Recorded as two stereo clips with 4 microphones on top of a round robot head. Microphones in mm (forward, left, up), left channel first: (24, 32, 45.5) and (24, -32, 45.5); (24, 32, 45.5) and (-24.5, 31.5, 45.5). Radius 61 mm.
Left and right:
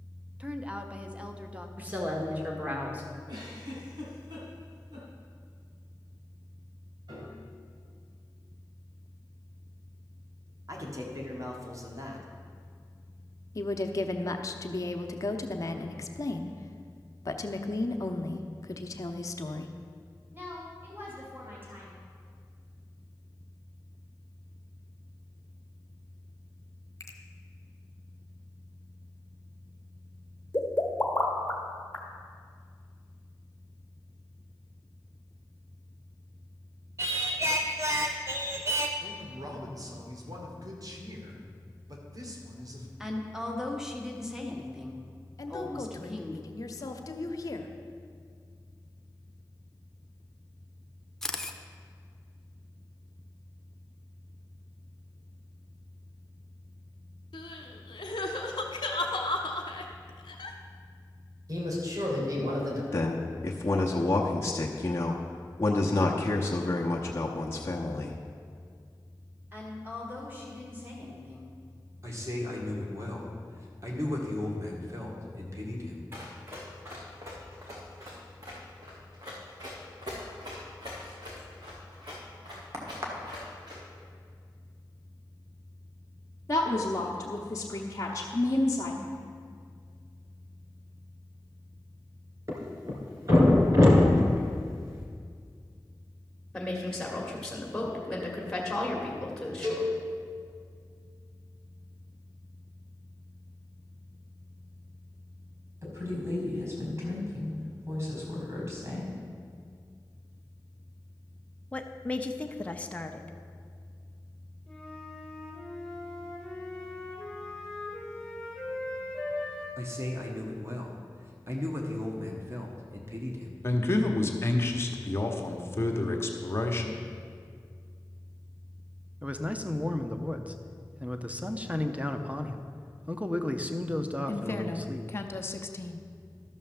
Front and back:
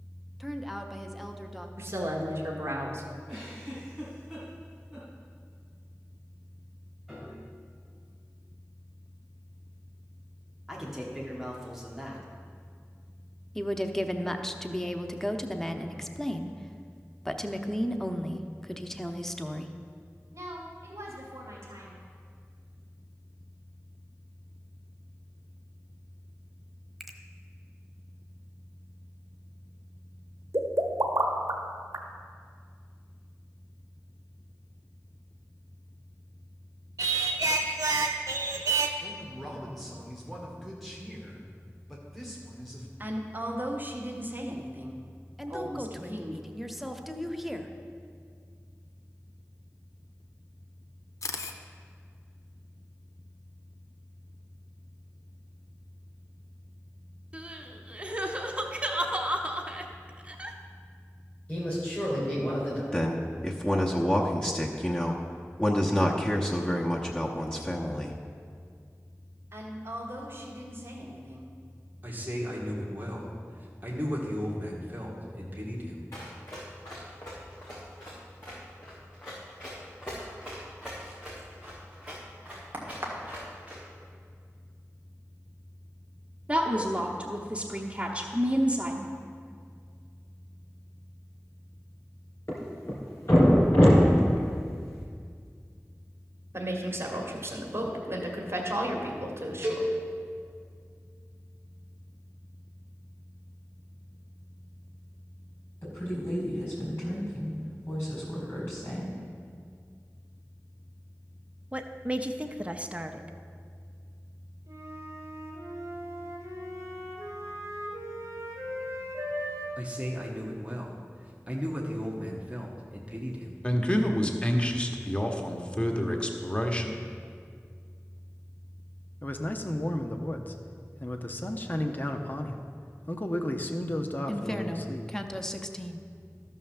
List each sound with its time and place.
0.4 s a woman speaking: 95° right, 0.9 m
1.8 s a woman speaking: 155° right, 1.5 m
3.3 s a giggle: 85° right, 3 m
7.1 s a piano: 85° right, 3 m
10.7 s a man speaking: 95° right, 1.9 m
13.6 s a woman speaking: 80° left, 0.9 m
20.3 s a woman speaking: 150° right, 2.5 m
27.0 s a finger snap: 90° left, 1.3 m
30.5 s a pop: 160° left, 1.3 m
37.0 s singing: 145° right, 0.5 m
39.0 s a man speaking: 85° right, 2 m
43.0 s a woman speaking: 165° right, 1.4 m
45.4 s a woman speaking: 95° left, 1.0 m
51.2 s a camera shutter: 10° left, 0.8 m
57.3 s crying: 120° left, 0.8 m
61.5 s a man speaking: 65° right, 3 m
62.9 s a man speaking: 65° left, 1.0 m
69.5 s a woman speaking: 150° right, 1.8 m
72.0 s a man speaking: 125° right, 2.0 m
76.1 s running footsteps: 40° right, 3.5 m; by 83.7 s 100° right, 4.5 m
82.7 s a crack: 135° right, 1.7 m
86.5 s a woman speaking: 130° left, 0.9 m
92.5 s a thud: 50° right, 2.5 m
96.5 s a woman speaking: 175° left, 1.9 m
99.6 s a cowbell: 105° right, 1.8 m
105.8 s a woman speaking: 45° right, 5 m
111.7 s a woman speaking: 145° left, 0.7 m
114.7 s a flute: 175° left, 2.5 m
119.8 s a man speaking: 120° right, 1.0 m
123.6 s a man speaking: 60° left, 1.3 m
129.2 s a man speaking: 30° right, 0.8 m
134.3 s a woman speaking: 75° left, 0.9 m